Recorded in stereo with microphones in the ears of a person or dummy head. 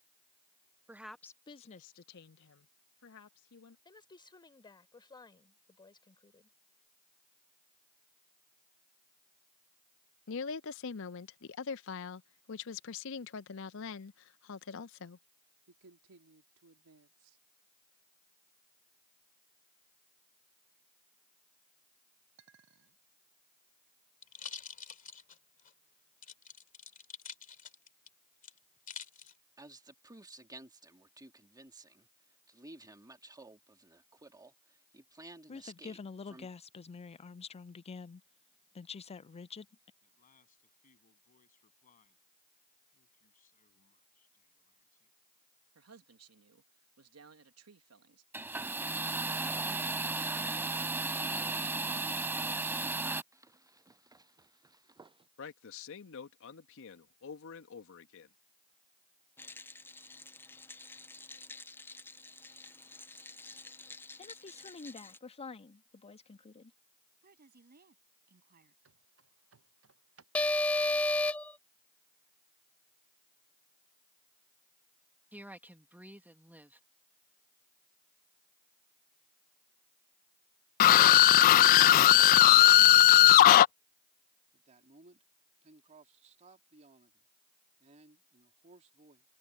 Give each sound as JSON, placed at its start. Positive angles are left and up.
{"t": 0.9, "sound": "a woman speaking", "side_deg": -10}
{"t": 3.9, "sound": "a woman speaking", "side_deg": 25}
{"t": 10.3, "sound": "a woman speaking", "side_deg": 75}
{"t": 15.7, "sound": "a woman speaking", "side_deg": -80}
{"t": 22.4, "sound": "a clink", "side_deg": -80}
{"t": 24.2, "sound": "a pop", "side_deg": 45}
{"t": 29.6, "sound": "a man speaking", "side_deg": -20}
{"t": 35.5, "sound": "a woman speaking", "side_deg": 30}
{"t": 40.0, "sound": "a man speaking", "side_deg": 45}
{"t": 45.8, "sound": "a man speaking", "side_deg": -80}
{"t": 48.3, "sound": "a hair dryer", "side_deg": -5}
{"t": 53.3, "sound": "running footsteps", "side_deg": -15}
{"t": 55.4, "sound": "a man speaking", "side_deg": 80}
{"t": 59.4, "sound": "a rattle", "side_deg": 10}
{"t": 64.2, "sound": "a woman speaking", "side_deg": 30}
{"t": 67.2, "sound": "a woman speaking", "side_deg": -50}
{"t": 68.8, "sound": "running footsteps", "side_deg": -75}
{"t": 70.3, "sound": "an alarm", "side_deg": 10}
{"t": 75.3, "sound": "a woman speaking", "side_deg": -10}
{"t": 80.8, "sound": "a scream", "side_deg": 55}
{"t": 84.5, "sound": "a man speaking", "side_deg": -35}